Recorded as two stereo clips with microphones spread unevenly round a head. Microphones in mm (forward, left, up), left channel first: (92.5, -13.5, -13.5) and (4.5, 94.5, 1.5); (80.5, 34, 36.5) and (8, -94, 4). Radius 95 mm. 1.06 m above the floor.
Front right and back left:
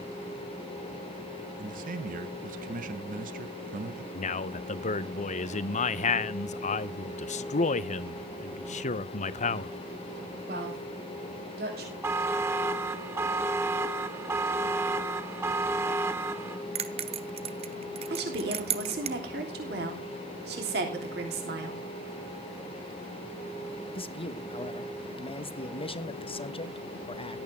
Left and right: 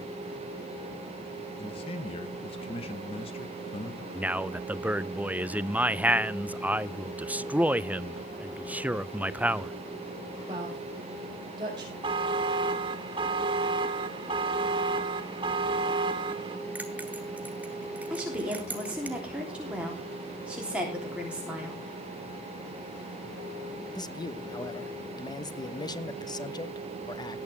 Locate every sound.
1.6 s a man speaking: 120° left, 1.0 m
4.1 s a man speaking: 50° right, 0.6 m
10.5 s a woman speaking: 175° left, 5.5 m
12.0 s a buzzer: straight behind, 0.7 m
16.8 s a bell: 150° left, 0.8 m
18.1 s a woman speaking: 160° left, 3 m
23.9 s a man speaking: 5° right, 1.2 m